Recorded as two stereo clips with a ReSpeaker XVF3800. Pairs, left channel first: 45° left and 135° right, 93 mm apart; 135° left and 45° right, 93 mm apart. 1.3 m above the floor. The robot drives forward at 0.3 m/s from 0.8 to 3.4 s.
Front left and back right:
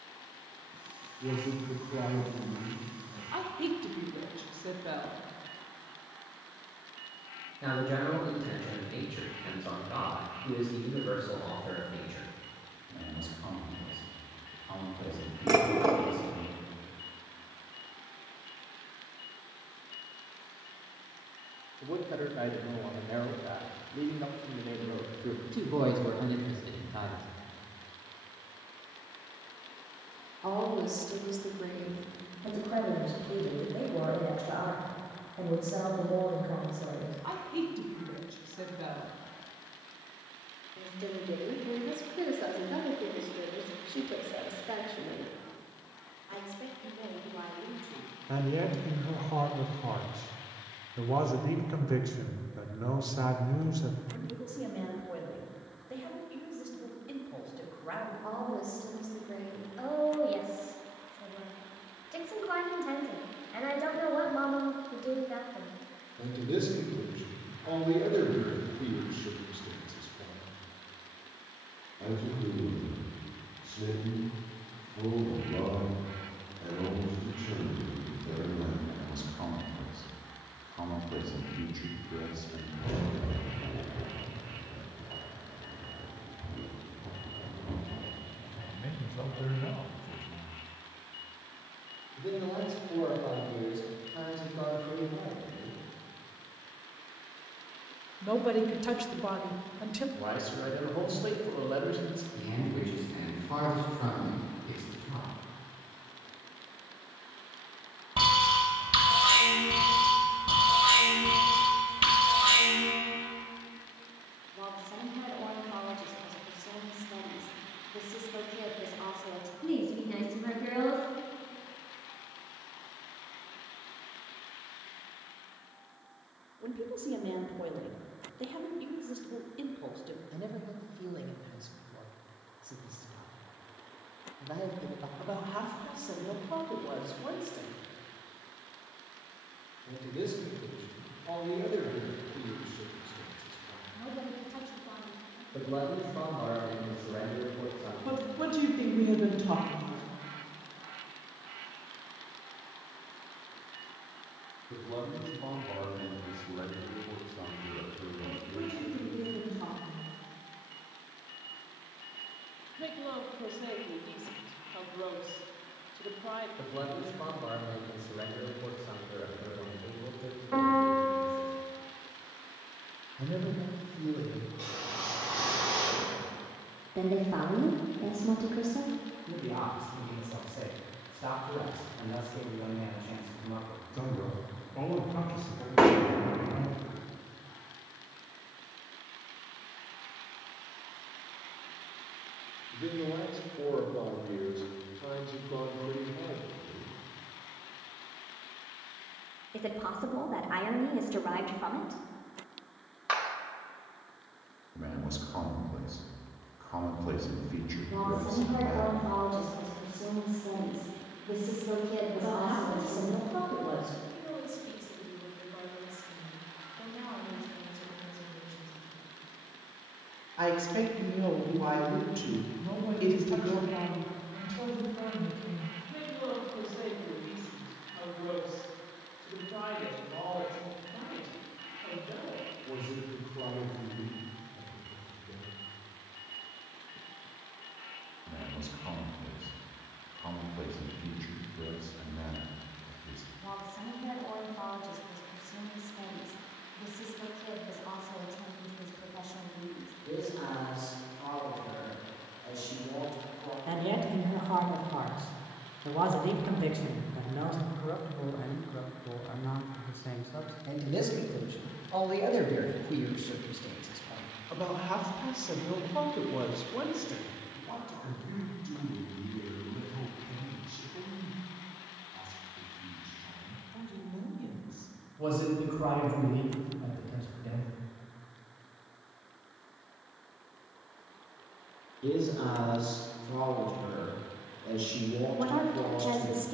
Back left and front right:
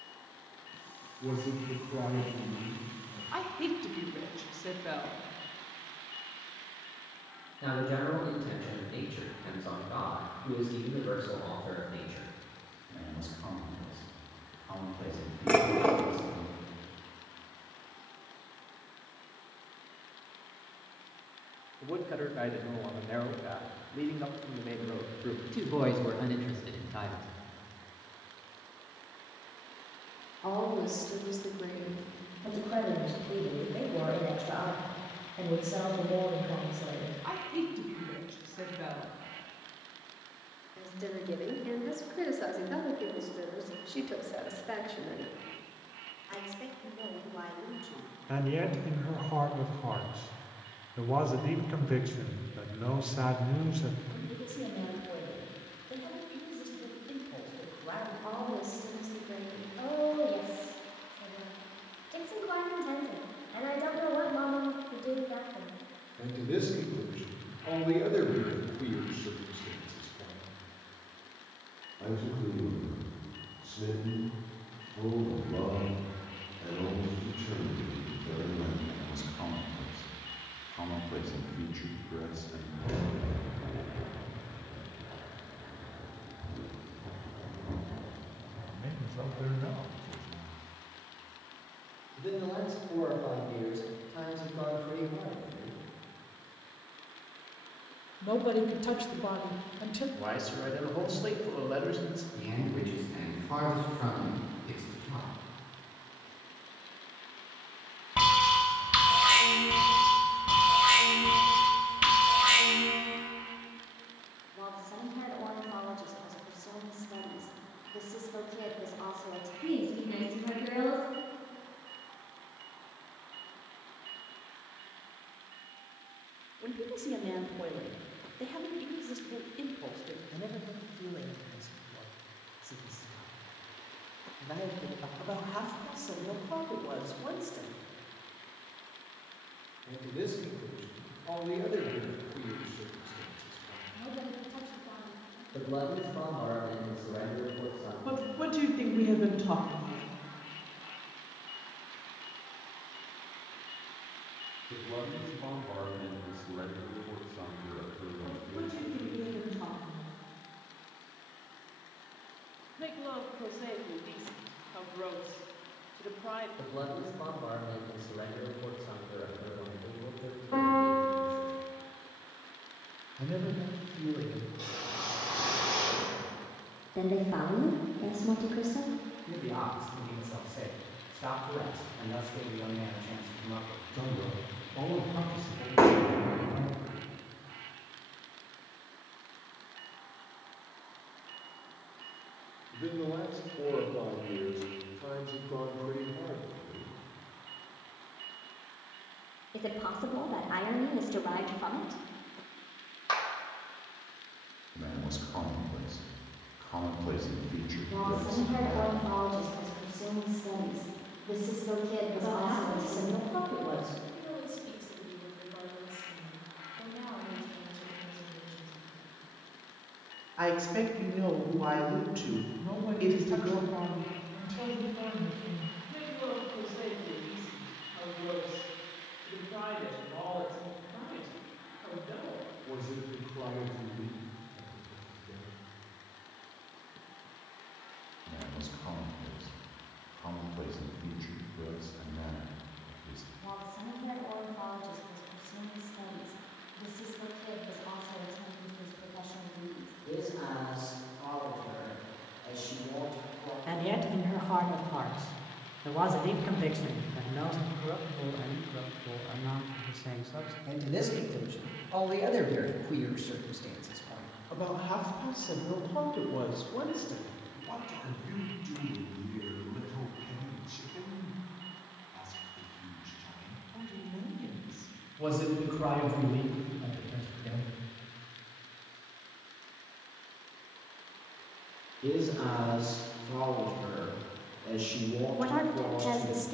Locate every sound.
1.2 s a man speaking: 165° right, 1.6 m; by 3.2 s 170° right, 2 m
3.3 s a woman speaking: 135° right, 0.7 m
7.6 s a man speaking: 145° left, 0.8 m
12.9 s a man speaking: 150° right, 2 m
15.5 s dishes clattering: 155° right, 0.6 m
21.8 s a man speaking: 145° right, 0.7 m
25.5 s a man speaking: 145° right, 0.6 m
30.4 s a woman speaking: straight behind, 1.0 m
32.4 s a woman speaking: 120° right, 1.1 m
37.2 s a woman speaking: 110° right, 1.1 m
40.8 s a woman speaking: 130° right, 0.7 m
46.3 s a woman speaking: 135° right, 1.1 m
48.3 s a man speaking: 120° right, 0.6 m
54.1 s a woman speaking: 150° left, 1.3 m
58.2 s a woman speaking: 165° right, 2 m
59.8 s a woman speaking: 145° left, 1.0 m
66.2 s a man speaking: 155° right, 1.2 m
72.0 s a man speaking: 170° right, 1.4 m
78.8 s a man speaking: 175° right, 0.9 m
82.8 s a crack: 95° right, 0.9 m
88.7 s a man speaking: 15° right, 0.5 m
92.2 s a man speaking: 160° right, 2.0 m
98.2 s a woman speaking: 140° left, 0.5 m
100.2 s a man speaking: 135° right, 1.2 m
102.3 s a man speaking: 150° right, 2.5 m
108.2 s an alarm: 120° right, 0.9 m
114.5 s a woman speaking: 175° right, 1.0 m
119.6 s a woman speaking: 135° left, 1.2 m
126.6 s a woman speaking: 130° right, 0.7 m
130.3 s a man speaking: 165° right, 0.7 m
135.2 s a woman speaking: 165° right, 1.3 m
139.9 s a man speaking: 155° right, 1.3 m
143.9 s a woman speaking: 140° left, 1.6 m
145.5 s a man speaking: 155° left, 1.1 m
148.1 s a woman speaking: 150° right, 1.1 m
154.7 s a man speaking: 100° right, 0.8 m
158.2 s a woman speaking: 145° right, 1.2 m
162.8 s a woman speaking: 155° right, 0.6 m
166.6 s a man speaking: 160° left, 1.2 m
170.5 s a piano: 155° left, 1.4 m
173.2 s a man speaking: 125° right, 1.3 m
174.5 s a whoosh: 155° left, 2 m
176.9 s a woman speaking: straight behind, 0.6 m
179.3 s a man speaking: 115° right, 1.1 m
183.9 s a man speaking: 130° left, 1.5 m
185.8 s hammering: 150° left, 0.6 m
192.7 s a man speaking: 165° right, 1.1 m
199.5 s a woman speaking: 165° left, 0.7 m
203.1 s a clap: 150° left, 1.0 m
204.8 s a man speaking: 170° left, 0.9 m
207.9 s a woman speaking: 145° right, 0.9 m
212.2 s a woman speaking: 175° right, 0.9 m
214.0 s a woman speaking: 160° left, 1.6 m
220.4 s a woman speaking: 115° right, 1.1 m
222.6 s a woman speaking: 140° right, 2.5 m
225.9 s a woman speaking: 175° right, 1.7 m
232.6 s a man speaking: 155° right, 1.1 m
238.3 s a man speaking: 160° left, 1.0 m
243.4 s a woman speaking: 140° left, 1.2 m
250.1 s a man speaking: 175° left, 1.6 m
253.7 s a man speaking: 140° right, 0.8 m
257.7 s a man speaking: 35° left, 0.5 m
260.7 s a man speaking: 105° right, 0.7 m
264.5 s a woman speaking: 145° left, 0.6 m
267.5 s a man speaking: 135° right, 1.8 m
273.7 s a woman speaking: 130° right, 1.0 m
275.2 s a man speaking: 140° right, 1.8 m
282.0 s a man speaking: 115° right, 1.7 m
285.4 s a woman speaking: 130° right, 0.7 m